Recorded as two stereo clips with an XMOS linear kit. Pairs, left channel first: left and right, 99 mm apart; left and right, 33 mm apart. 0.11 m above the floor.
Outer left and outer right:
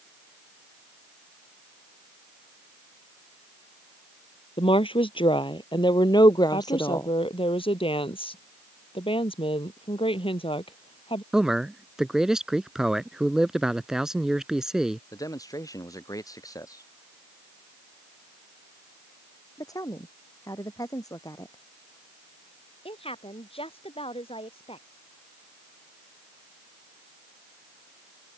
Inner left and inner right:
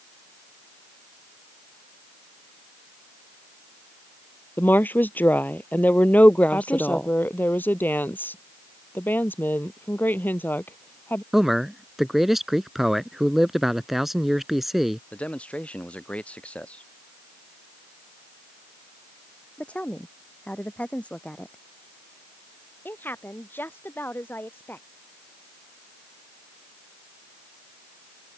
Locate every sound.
4.6 s a woman speaking: 65° left (ahead or behind); by 7.1 s 35° left (ahead or behind)
6.5 s a woman speaking: 65° left (ahead or behind)
11.3 s a man speaking: 5° right (ahead or behind)
15.1 s a man speaking: 35° left (ahead or behind)
19.6 s a woman speaking: 35° left (ahead or behind)
22.9 s a woman speaking: 70° left (ahead or behind)